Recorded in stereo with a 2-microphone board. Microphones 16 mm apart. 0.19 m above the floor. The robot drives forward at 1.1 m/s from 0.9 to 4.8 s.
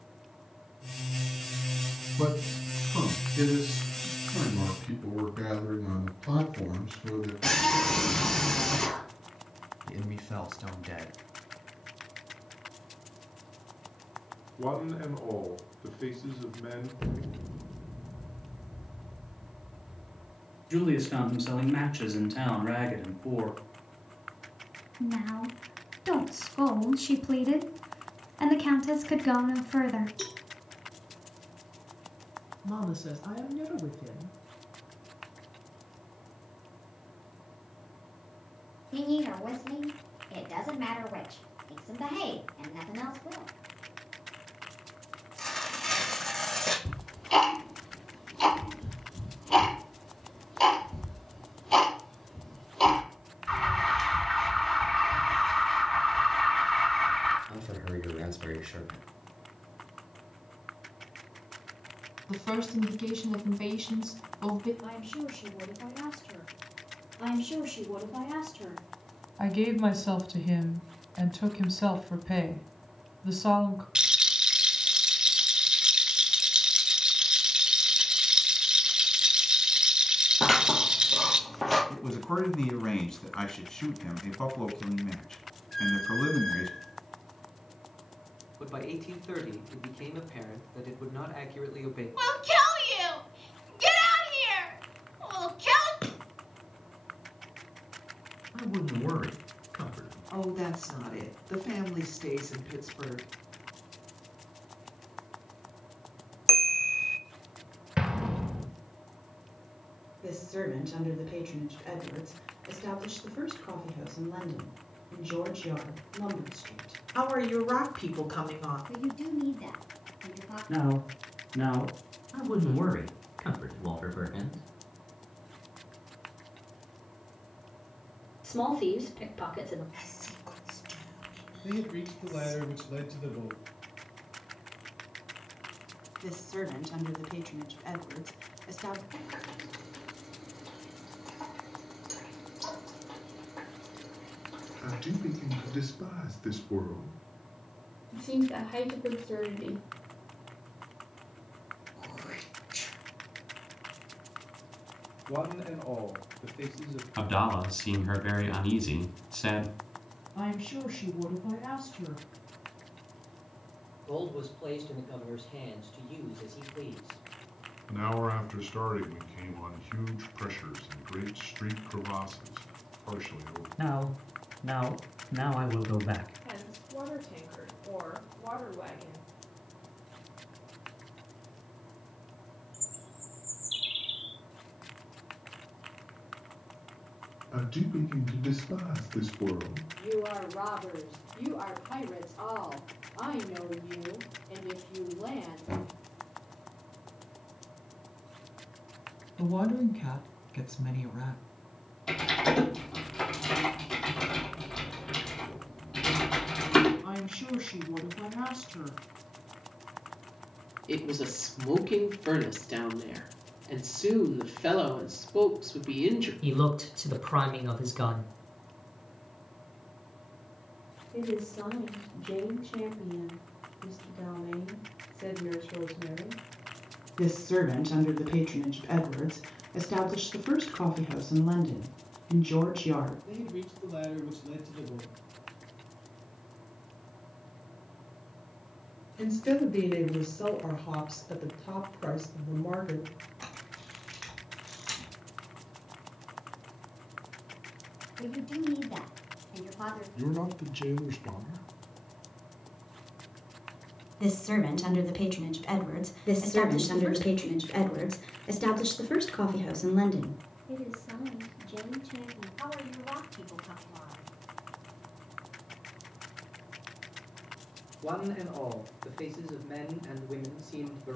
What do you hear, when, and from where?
2.2 s a man speaking: 45° right (ahead or behind), 2.5 m; by 7.3 s 40° right (ahead or behind), 3 m
7.4 s a scream: 60° left (ahead or behind), 3 m
9.9 s a man speaking: 30° right (ahead or behind), 1.5 m
14.6 s a man speaking: 20° left (ahead or behind), 2.5 m
17.0 s an explosion: 40° right (ahead or behind), 2 m
20.7 s a man speaking: 10° right (ahead or behind), 3.5 m
25.0 s a woman speaking: 10° right (ahead or behind), 1.2 m
30.2 s a cowbell: 10° left (ahead or behind), 0.8 m
32.6 s a woman speaking: 45° right (ahead or behind), 1.8 m
38.9 s a woman speaking: 15° left (ahead or behind), 5 m
45.4 s tearing paper: 40° left (ahead or behind), 1.6 m
46.9 s ticking: 35° left (ahead or behind), 3.5 m
53.5 s an alarm: 15° left (ahead or behind), 1.2 m
57.5 s a man speaking: 50° right (ahead or behind), 2.5 m
62.3 s a woman speaking: 40° right (ahead or behind), 2 m
64.8 s a woman speaking: 40° left (ahead or behind), 4.5 m
67.2 s a woman speaking: 15° right (ahead or behind), 3.5 m
69.4 s a woman speaking: 20° right (ahead or behind), 1.0 m
74.0 s a rattle: 70° right (ahead or behind), 1.0 m
80.4 s scissors: 15° left (ahead or behind), 4 m
81.9 s a man speaking: 40° left (ahead or behind), 1.5 m
85.7 s a squeak: 55° left (ahead or behind), 3 m
88.6 s a man speaking: 20° left (ahead or behind), 1.9 m
92.2 s a shout: 5° right (ahead or behind), 1.0 m
96.0 s breaking glass: 80° left, 3.5 m
98.5 s a man speaking: 35° right (ahead or behind), 2.5 m
100.3 s a woman speaking: 25° left (ahead or behind), 1.8 m
106.5 s a bell: 15° left (ahead or behind), 0.6 m
108.0 s an explosion: 55° right (ahead or behind), 1.9 m
110.2 s a woman speaking: 30° right (ahead or behind), 3 m
117.2 s a woman speaking: 50° left (ahead or behind), 3 m
118.9 s a woman speaking: 70° left (ahead or behind), 3.5 m
120.7 s a man speaking: 10° left (ahead or behind), 3 m
122.3 s a man speaking: 40° left (ahead or behind), 1.6 m
128.4 s a woman speaking: 55° left (ahead or behind), 5 m
129.9 s whispering: 20° left (ahead or behind), 1.1 m
131.6 s a man speaking: 65° left (ahead or behind), 3.5 m
136.2 s a woman speaking: 30° left (ahead or behind), 1.3 m
139.1 s a running tap: 5° right (ahead or behind), 4.5 m
144.8 s a man speaking: 20° right (ahead or behind), 3 m
148.1 s a woman speaking: 65° left (ahead or behind), 4 m
152.0 s throat clearing: 25° left (ahead or behind), 1.9 m
155.3 s a man speaking: 10° left (ahead or behind), 3 m
157.2 s a man speaking: 45° left (ahead or behind), 2 m
160.3 s a woman speaking: 70° left (ahead or behind), 3 m
164.1 s a man speaking: 45° left (ahead or behind), 6 m
167.9 s a man speaking: 25° right (ahead or behind), 1.6 m
173.8 s a man speaking: 20° right (ahead or behind), 1.0 m
176.4 s a woman speaking: 5° left (ahead or behind), 4.5 m
182.7 s a bird: 5° right (ahead or behind), 0.7 m
187.5 s a man speaking: 15° right (ahead or behind), 3 m
190.0 s a woman speaking: 50° left (ahead or behind), 5.5 m
195.7 s knocking: 10° left (ahead or behind), 1.9 m
199.4 s a woman speaking: 50° left (ahead or behind), 1.8 m
202.1 s typing on a keyboard: 50° left (ahead or behind), 4.5 m
207.0 s a woman speaking: 55° right (ahead or behind), 2.5 m
210.9 s a woman speaking: 25° right (ahead or behind), 3 m
216.4 s a man speaking: 35° right (ahead or behind), 1.6 m
221.1 s a woman speaking: 70° left (ahead or behind), 3 m
227.2 s a woman speaking: 35° left (ahead or behind), 1.4 m
233.3 s a man speaking: 15° right (ahead or behind), 5 m
239.2 s a woman speaking: 60° left (ahead or behind), 3.5 m
243.4 s a camera shutter: 15° left (ahead or behind), 3.5 m
248.2 s a woman speaking: 30° left (ahead or behind), 1.1 m
250.2 s a man speaking: 5° right (ahead or behind), 1.0 m
254.2 s a woman speaking: 35° left (ahead or behind), 1.8 m
256.3 s a woman speaking: 60° left (ahead or behind), 2.5 m
260.7 s a woman speaking: 5° left (ahead or behind), 3 m
262.6 s a woman speaking: 10° left (ahead or behind), 4.5 m
268.0 s a man speaking: 15° right (ahead or behind), 4 m